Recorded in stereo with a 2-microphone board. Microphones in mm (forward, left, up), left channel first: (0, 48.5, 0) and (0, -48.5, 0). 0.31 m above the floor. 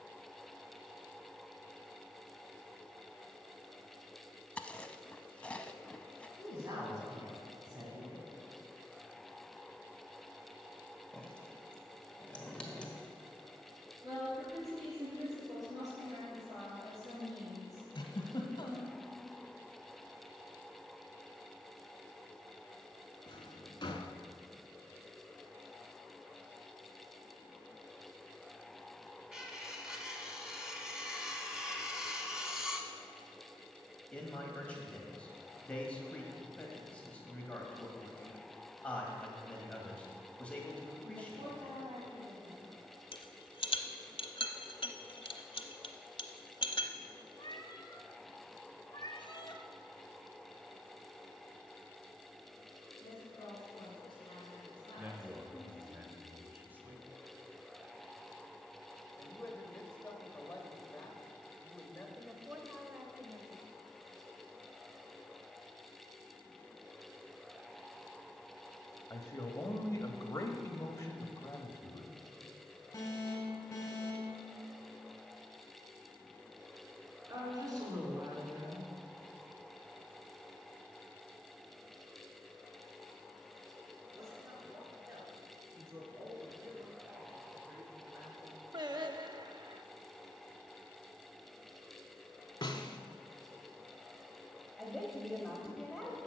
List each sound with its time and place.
4.6 s chewing: 15° left (ahead or behind), 0.6 m
6.4 s a woman speaking: 30° right (ahead or behind), 2.5 m
11.1 s dripping: 10° left (ahead or behind), 1.6 m
14.0 s a woman speaking: 40° right (ahead or behind), 4 m
17.9 s a giggle: 50° left (ahead or behind), 1.3 m
23.3 s a drawer: 55° left (ahead or behind), 0.9 m
29.3 s cutlery clinking: 5° right (ahead or behind), 1.3 m
34.1 s a man speaking: 15° left (ahead or behind), 1.9 m
41.0 s a woman speaking: 55° right (ahead or behind), 1.9 m
43.1 s a rattle: 60° left (ahead or behind), 0.7 m
47.4 s a cat meowing: 50° left (ahead or behind), 0.8 m
53.0 s a woman speaking: 35° left (ahead or behind), 3 m
55.0 s a man speaking: 20° right (ahead or behind), 0.9 m
59.2 s a man speaking: 15° left (ahead or behind), 1.1 m
62.2 s a woman speaking: 15° right (ahead or behind), 0.8 m
69.1 s a man speaking: 30° left (ahead or behind), 1.1 m
72.9 s an alarm: 30° left (ahead or behind), 3 m
77.3 s a woman speaking: 40° right (ahead or behind), 3.5 m
84.1 s a man speaking: 35° right (ahead or behind), 4 m
88.7 s singing: 50° right (ahead or behind), 0.5 m
92.6 s a snare drum: 50° left (ahead or behind), 0.8 m
94.8 s a woman speaking: centre (ahead or behind), 1.2 m